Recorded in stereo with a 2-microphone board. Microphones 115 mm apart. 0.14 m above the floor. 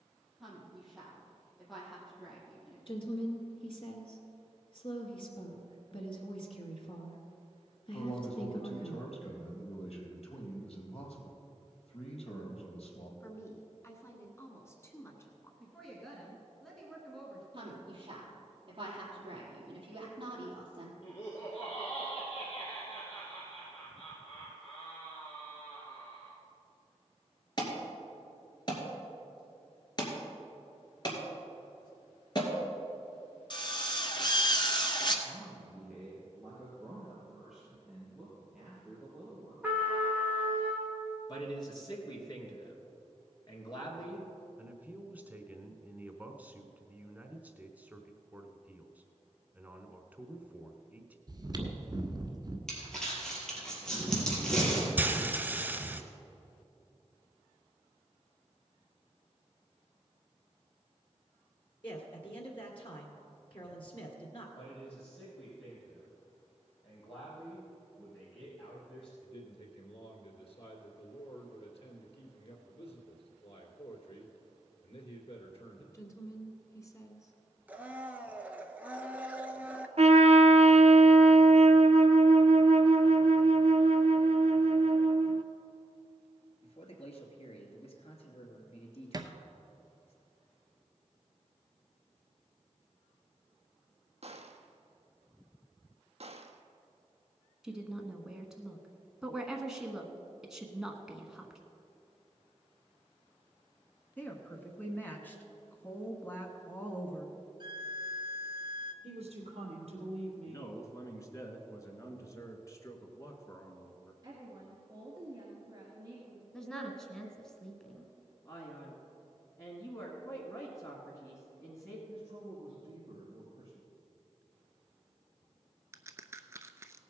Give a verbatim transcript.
Come, you shall, if I have to drag you there. Gentlemen, he says. Slow he spoke, but his voice carried far. I have long to as think only two terms come in, the relation between is impossible. Three terms with a small... For me, I find it almost too much of one. Before you gut him, let me work him over to... Come, you shall, if I have to drag you, and if you act naughty, I'll send... Now behave like a grown-up person and look after the little one. But it is a sickly thing to them, and gladly... An appeal was taken in the above suit to the United States Circuit Court of Appeals, and on October fourth, eighteen... If, at the end of that time, Carolyn Smith did not... But it is a sickly thing to them, and gladly would they get out of their... It didn't take him long to decide that the Lord would attend to keeping up a visible supply of poetry, and that he'd better turn to... Gentlemen, he says. Before the glacial period, the Wisconsin River made a detour. She did not know where to look, but wherever she looked, it should not be at Hopkins. They are perfectly matched, coal black all over. He was too cunning to believe me. No, Fleming's death was an undeserved stroke of luck for Arnold Rover. Everyone, old and young throughout the neighborhood. There's not a chance of sleeping. Aye, aye. And you are quite right, Socrates, in saying his trouble was deeper and more personal.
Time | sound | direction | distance
0.4 | a woman speaking | centre (ahead or behind) | 4.5 m
2.9 | a woman speaking | 45° left (ahead or behind) | 2 m
7.9 | a man speaking | 60° left (ahead or behind) | 3.5 m
13.2 | a woman speaking | 20° left (ahead or behind) | 1.5 m
15.6 | a woman speaking | 5° left (ahead or behind) | 1.9 m
17.5 | a woman speaking | 45° right (ahead or behind) | 4 m
21.0 | laughter | 45° left (ahead or behind) | 3 m
27.6 | an alarm | 40° left (ahead or behind) | 2.5 m
33.5 | a drill | 40° left (ahead or behind) | 1.2 m
35.2 | a man speaking | centre (ahead or behind) | 3 m
39.6 | a trumpet | 10° right (ahead or behind) | 2.5 m
41.3 | a man speaking | 40° left (ahead or behind) | 2.5 m
44.6 | a man speaking | 15° right (ahead or behind) | 1.1 m
51.3 | chewing | 35° right (ahead or behind) | 1.3 m
52.7 | crumpling | 5° left (ahead or behind) | 3.5 m
55.0 | frying | 15° right (ahead or behind) | 0.9 m
61.8 | a man speaking | 45° left (ahead or behind) | 1.8 m
64.5 | a man speaking | 45° left (ahead or behind) | 5 m
69.2 | a man speaking | 55° left (ahead or behind) | 2.5 m
75.9 | a woman speaking | 25° left (ahead or behind) | 1.3 m
77.7 | a blender | 10° right (ahead or behind) | 0.9 m
80.0 | a trumpet | 60° right (ahead or behind) | 0.5 m
86.6 | a man speaking | 60° left (ahead or behind) | 2.5 m
89.1 | a thud | 30° right (ahead or behind) | 0.8 m
94.2 | a gunshot | 65° right (ahead or behind) | 1.0 m
97.6 | a woman speaking | 5° right (ahead or behind) | 1.2 m
104.2 | a woman speaking | 15° left (ahead or behind) | 1.4 m
107.6 | a violin | 45° right (ahead or behind) | 0.7 m
109.0 | a woman speaking | 55° right (ahead or behind) | 3.5 m
110.5 | a man speaking | 25° left (ahead or behind) | 1.6 m
114.2 | a woman speaking | 35° right (ahead or behind) | 2 m
116.5 | a woman speaking | 5° left (ahead or behind) | 1.7 m
118.5 | a man speaking | 25° left (ahead or behind) | 1.7 m
122.1 | a man speaking | 40° right (ahead or behind) | 3.5 m
125.9 | a crack | 25° right (ahead or behind) | 0.6 m